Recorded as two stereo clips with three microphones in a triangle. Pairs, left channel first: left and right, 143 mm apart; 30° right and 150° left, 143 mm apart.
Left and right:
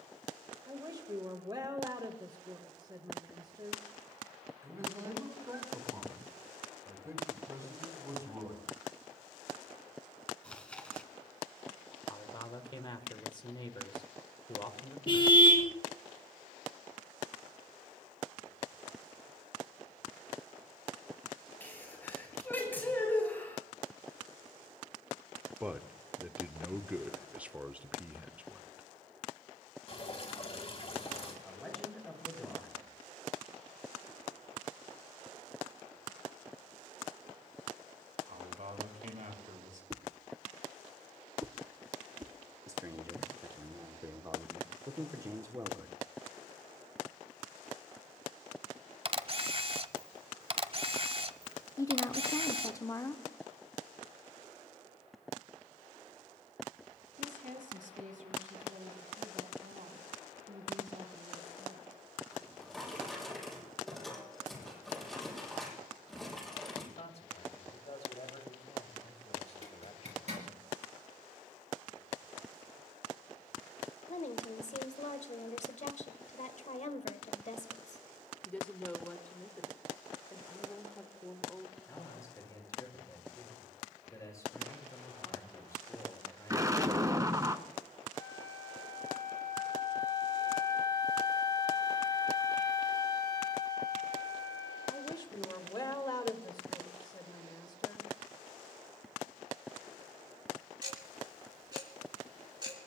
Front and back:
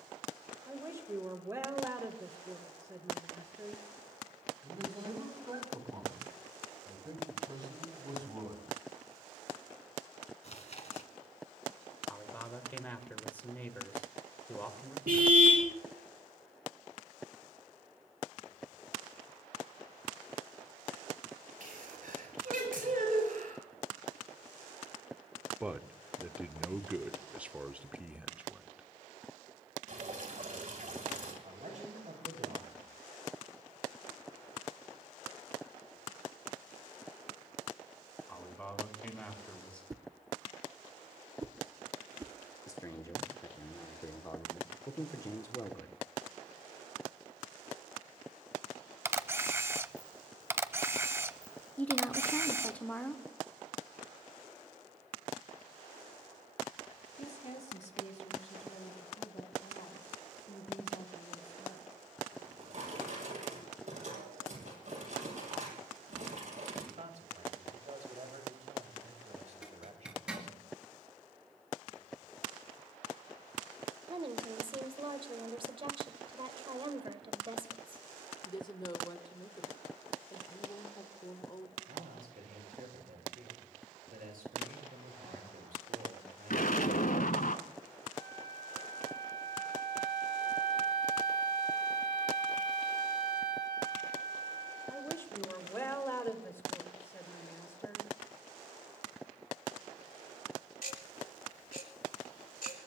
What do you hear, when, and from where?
0.7 s a woman speaking: 145° right, 1.7 m
4.6 s a man speaking: 155° right, 3.5 m
10.4 s chewing: 10° left, 1.9 m
12.1 s a man speaking: 45° left, 1.4 m
15.1 s a car horn: 145° left, 3.5 m
21.6 s a sneeze: 165° left, 8 m
25.6 s a man speaking: 150° right, 0.7 m
29.9 s dripping: 130° left, 3.5 m
31.4 s a man speaking: straight behind, 7 m
38.3 s a man speaking: 110° right, 4 m
39.9 s a whoosh: 150° right, 0.6 m
42.7 s a man speaking: 55° right, 1.1 m
49.0 s a camera shutter: 135° right, 0.8 m
51.8 s a woman speaking: 40° left, 0.8 m
57.2 s a woman speaking: 65° right, 3.5 m
62.3 s a drawer: straight behind, 6.5 m
67.0 s a man speaking: 125° left, 3 m
69.6 s a zipper: 125° right, 4 m
74.1 s a woman speaking: 105° left, 1.5 m
78.5 s a woman speaking: 15° left, 1.5 m
81.9 s a man speaking: 155° left, 7 m
86.5 s an explosion: 25° right, 1.0 m
88.2 s a flute: 25° left, 4 m
94.9 s a woman speaking: 40° left, 2 m
100.8 s ticking: 30° right, 5 m